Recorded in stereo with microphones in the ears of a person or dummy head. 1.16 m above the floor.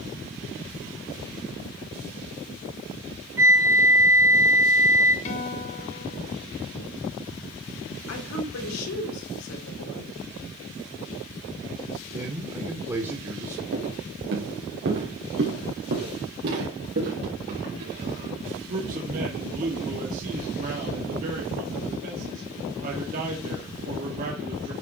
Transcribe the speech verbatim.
Place at your disposal. Groups of men in blue who had seized ground at the very front of the fences either died there or were grabbed with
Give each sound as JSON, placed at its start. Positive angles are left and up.
{"t": 3.4, "sound": "a flute", "side_deg": -10, "distance_m": 0.9}
{"t": 5.2, "sound": "a guitar", "side_deg": 35, "distance_m": 1.3}
{"t": 8.1, "sound": "a woman speaking", "side_deg": 90, "distance_m": 3.0}
{"t": 12.1, "sound": "a man speaking", "side_deg": -15, "distance_m": 1.7}
{"t": 13.7, "sound": "footsteps", "side_deg": -65, "distance_m": 3.5}
{"t": 18.7, "sound": "a man speaking", "side_deg": -50, "distance_m": 1.9}